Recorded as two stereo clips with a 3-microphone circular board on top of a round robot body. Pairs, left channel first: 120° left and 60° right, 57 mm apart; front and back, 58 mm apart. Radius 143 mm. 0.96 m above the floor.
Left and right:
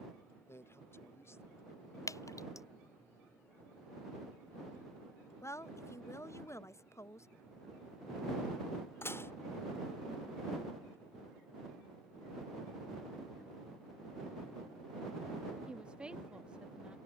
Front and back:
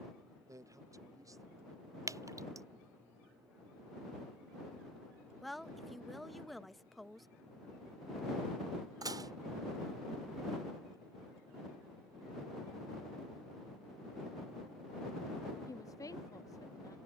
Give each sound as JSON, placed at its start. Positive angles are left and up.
{"t": 0.5, "sound": "a man speaking", "azimuth_deg": 160}
{"t": 2.1, "sound": "dripping", "azimuth_deg": 150}
{"t": 5.4, "sound": "a woman speaking", "azimuth_deg": 90}
{"t": 9.0, "sound": "dishes clattering", "azimuth_deg": 170}
{"t": 15.7, "sound": "a woman speaking", "azimuth_deg": 15}